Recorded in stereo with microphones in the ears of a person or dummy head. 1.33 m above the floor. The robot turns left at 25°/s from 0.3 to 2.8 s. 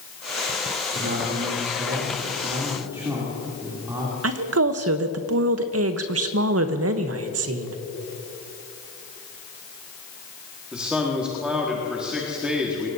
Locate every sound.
0.9 s a man speaking: 120° right, 3 m; by 4.1 s 165° right, 3 m
4.2 s a woman speaking: 65° right (ahead or behind), 0.9 m
10.7 s a man speaking: centre (ahead or behind), 1.7 m